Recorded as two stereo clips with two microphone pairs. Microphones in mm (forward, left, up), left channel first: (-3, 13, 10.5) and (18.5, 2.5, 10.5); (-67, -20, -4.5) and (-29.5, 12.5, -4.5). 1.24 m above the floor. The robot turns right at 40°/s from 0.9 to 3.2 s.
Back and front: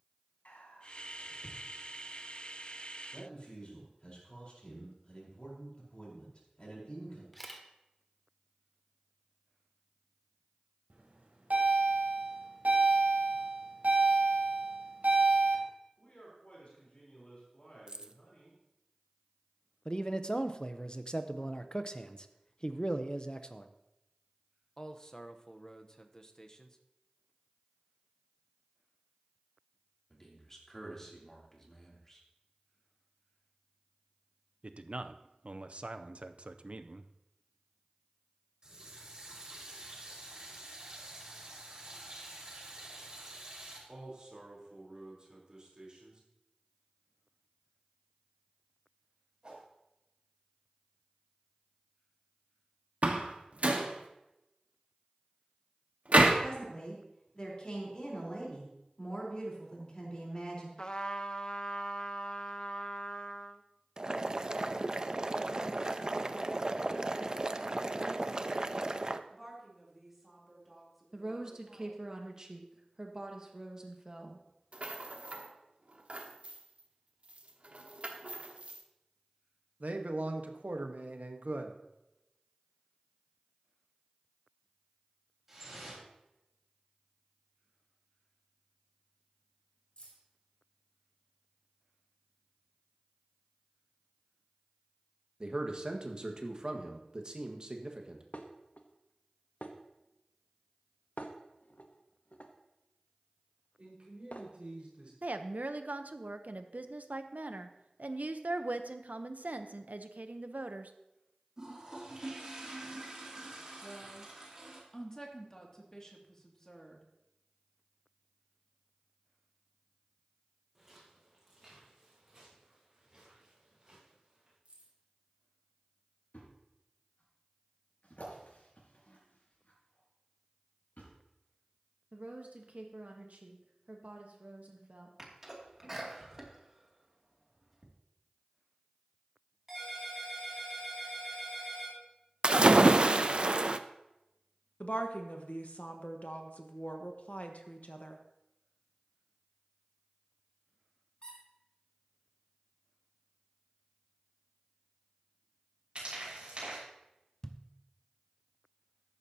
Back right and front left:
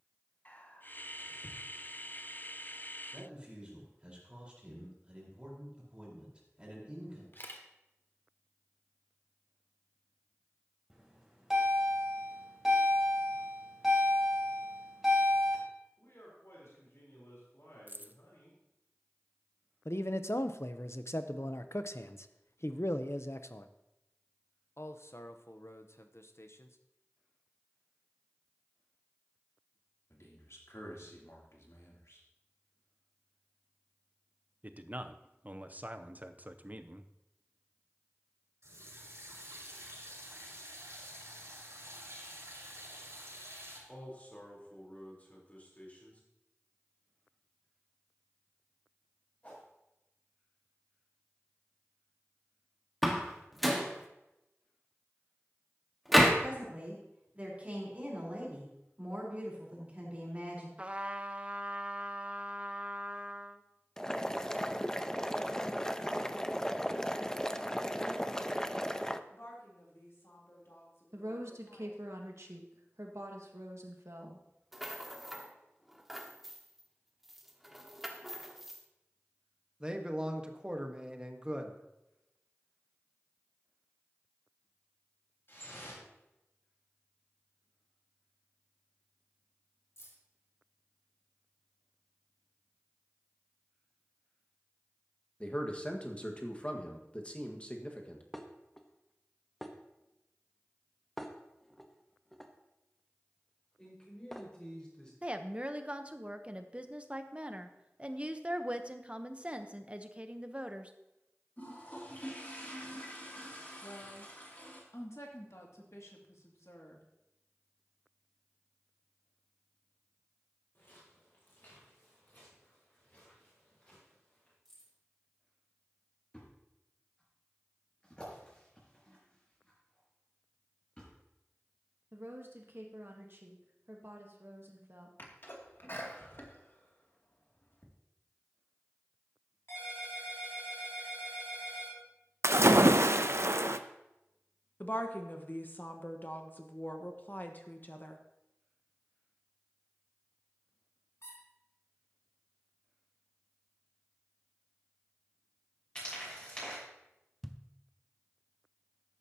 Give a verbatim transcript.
That refusal has cost him an important appointment and an income. But even its own flavor is acceptable in our cook's hands. He really is excellent. All sorrowful roads have their stations. A dangerous courtesy marked his manners. It did not, unless silence had such meaning. All sorrowful roads have their stations. There came in a lady, more beautiful than can be imagined. The rose did caper on her cheek, her bodice rose and fell. They belonged to Quartermain and Good. They heard a sentence or two from him that seemed significant. In communities, this they have merely gone to work in a businesslike manner and used their wits and common sense in educating the voters. Well, on second thought, the bishop was absurd. The rose did caper on her cheek, her bodice rose and fell. The barking of these somber dogs of war replied to each other.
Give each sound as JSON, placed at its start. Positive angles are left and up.
{"t": 0.5, "sound": "whispering", "azimuth_deg": 160, "distance_m": 1.8}
{"t": 3.1, "sound": "a man speaking", "azimuth_deg": 100, "distance_m": 4.5}
{"t": 7.3, "sound": "a camera shutter", "azimuth_deg": -125, "distance_m": 1.2}
{"t": 10.9, "sound": "a bell", "azimuth_deg": -45, "distance_m": 3.0}
{"t": 16.0, "sound": "a man speaking", "azimuth_deg": -165, "distance_m": 4.0}
{"t": 17.9, "sound": "keys jangling", "azimuth_deg": 10, "distance_m": 0.5}
{"t": 19.9, "sound": "a man speaking", "azimuth_deg": -155, "distance_m": 0.7}
{"t": 24.8, "sound": "a man speaking", "azimuth_deg": -145, "distance_m": 0.9}
{"t": 30.1, "sound": "a man speaking", "azimuth_deg": -135, "distance_m": 3.0}
{"t": 34.6, "sound": "a man speaking", "azimuth_deg": -10, "distance_m": 0.6}
{"t": 38.6, "sound": "a running tap", "azimuth_deg": 30, "distance_m": 5.0}
{"t": 43.9, "sound": "a man speaking", "azimuth_deg": -85, "distance_m": 3.5}
{"t": 49.4, "sound": "a whoosh", "azimuth_deg": -85, "distance_m": 7.0}
{"t": 53.0, "sound": "a door slam", "azimuth_deg": -55, "distance_m": 1.4}
{"t": 56.4, "sound": "a woman speaking", "azimuth_deg": 100, "distance_m": 4.0}
{"t": 60.8, "sound": "a trumpet", "azimuth_deg": 105, "distance_m": 0.6}
{"t": 64.0, "sound": "boiling", "azimuth_deg": -75, "distance_m": 0.5}
{"t": 69.3, "sound": "a woman speaking", "azimuth_deg": -115, "distance_m": 3.0}
{"t": 71.1, "sound": "a woman speaking", "azimuth_deg": 35, "distance_m": 1.7}
{"t": 74.7, "sound": "a rattle", "azimuth_deg": -50, "distance_m": 1.1}
{"t": 79.8, "sound": "a man speaking", "azimuth_deg": -35, "distance_m": 1.2}
{"t": 85.5, "sound": "dripping", "azimuth_deg": -105, "distance_m": 4.5}
{"t": 90.0, "sound": "keys jangling", "azimuth_deg": -160, "distance_m": 3.0}
{"t": 95.4, "sound": "a man speaking", "azimuth_deg": -80, "distance_m": 1.5}
{"t": 98.3, "sound": "dishes clattering", "azimuth_deg": 135, "distance_m": 1.0}
{"t": 103.8, "sound": "a man speaking", "azimuth_deg": -70, "distance_m": 5.0}
{"t": 105.2, "sound": "a woman speaking", "azimuth_deg": -30, "distance_m": 0.8}
{"t": 111.6, "sound": "a toilet flushing", "azimuth_deg": -90, "distance_m": 2.5}
{"t": 113.8, "sound": "a woman speaking", "azimuth_deg": -140, "distance_m": 2.5}
{"t": 120.8, "sound": "footsteps", "azimuth_deg": -105, "distance_m": 4.5}
{"t": 124.7, "sound": "keys jangling", "azimuth_deg": -60, "distance_m": 4.5}
{"t": 126.3, "sound": "a thud", "azimuth_deg": 150, "distance_m": 5.0}
{"t": 132.1, "sound": "a woman speaking", "azimuth_deg": 0, "distance_m": 1.2}
{"t": 135.2, "sound": "a sneeze", "azimuth_deg": -100, "distance_m": 2.5}
{"t": 139.7, "sound": "a ringtone", "azimuth_deg": -110, "distance_m": 6.0}
{"t": 142.4, "sound": "a splash", "azimuth_deg": 20, "distance_m": 0.5}
{"t": 144.8, "sound": "a woman speaking", "azimuth_deg": 170, "distance_m": 1.3}
{"t": 151.2, "sound": "a squeak", "azimuth_deg": -160, "distance_m": 3.0}
{"t": 155.9, "sound": "frying", "azimuth_deg": -75, "distance_m": 6.0}
{"t": 157.4, "sound": "a thud", "azimuth_deg": 145, "distance_m": 0.7}